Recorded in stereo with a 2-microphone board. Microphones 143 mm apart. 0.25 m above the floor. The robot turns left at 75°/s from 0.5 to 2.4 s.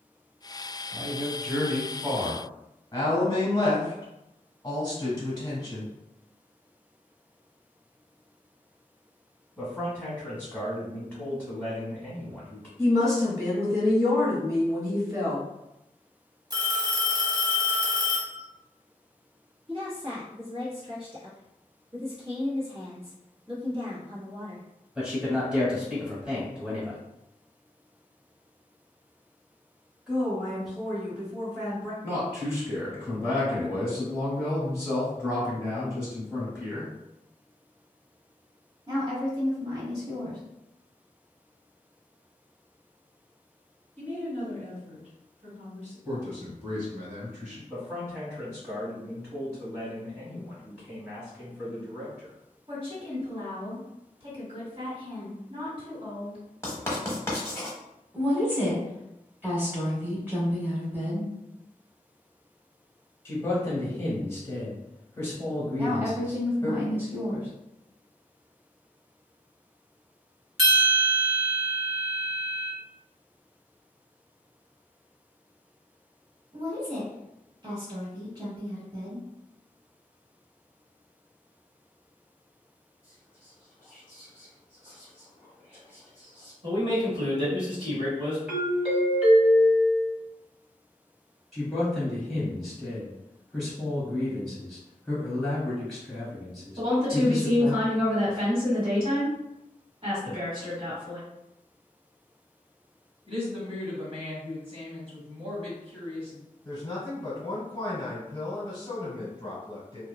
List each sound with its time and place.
0.9 s a man speaking: 65° left, 1.3 m; by 2.4 s 45° right, 1.3 m
2.9 s a woman speaking: 30° left (ahead or behind), 1.2 m
9.6 s a man speaking: centre (ahead or behind), 1.1 m
12.8 s a woman speaking: 25° right (ahead or behind), 1.2 m
16.5 s a phone ringing: 25° right (ahead or behind), 1.2 m
19.7 s a woman speaking: 45° right (ahead or behind), 1.3 m
24.9 s a man speaking: 5° right (ahead or behind), 1.2 m
30.1 s a woman speaking: 5° right (ahead or behind), 1.2 m
32.0 s a man speaking: 10° right (ahead or behind), 1.2 m
38.9 s a woman speaking: 30° right (ahead or behind), 1.3 m
44.0 s a woman speaking: 60° right (ahead or behind), 1.8 m
46.0 s a man speaking: 20° right (ahead or behind), 1.8 m
47.7 s a man speaking: 10° right (ahead or behind), 1.7 m
52.7 s a woman speaking: 40° right (ahead or behind), 2.0 m
56.6 s writing: 20° left (ahead or behind), 0.9 m
58.1 s a woman speaking: 15° right (ahead or behind), 1.2 m
63.2 s a man speaking: 20° left (ahead or behind), 1.0 m
65.8 s a woman speaking: 15° right (ahead or behind), 0.9 m
70.6 s a bell: centre (ahead or behind), 1.6 m
76.5 s a woman speaking: 35° right (ahead or behind), 1.2 m
83.0 s whispering: 15° right (ahead or behind), 1.0 m
86.6 s a man speaking: 40° right (ahead or behind), 1.5 m
88.5 s a doorbell: 15° right (ahead or behind), 1.6 m
91.5 s a man speaking: centre (ahead or behind), 1.7 m
96.8 s a woman speaking: 40° right (ahead or behind), 1.3 m
103.3 s a woman speaking: 40° right (ahead or behind), 1.7 m
106.7 s a man speaking: 30° left (ahead or behind), 1.4 m